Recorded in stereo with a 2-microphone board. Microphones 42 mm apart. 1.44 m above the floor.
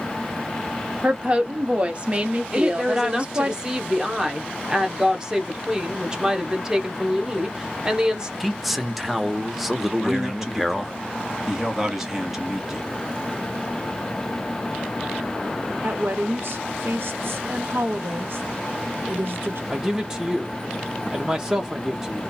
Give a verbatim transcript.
Her potent voice made me feel there that was enough to deceive the eye. Add God Save the Queen, which might have been taken from Lully, and the ins- Gates and towels, a little wearing apparel. He held out his hand to meet you. At weddings, feasts, and holidays, it is the... I give it to you, and myself I give to you.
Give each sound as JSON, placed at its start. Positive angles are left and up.
{"t": 1.0, "sound": "a woman speaking", "side_deg": -30, "distance_m": 0.9}
{"t": 2.5, "sound": "a woman speaking", "side_deg": -15, "distance_m": 0.8}
{"t": 8.4, "sound": "a man speaking", "side_deg": -5, "distance_m": 0.8}
{"t": 10.0, "sound": "a man speaking", "side_deg": -10, "distance_m": 1.1}
{"t": 15.8, "sound": "a woman speaking", "side_deg": -60, "distance_m": 1.0}
{"t": 19.7, "sound": "a man speaking", "side_deg": -15, "distance_m": 0.8}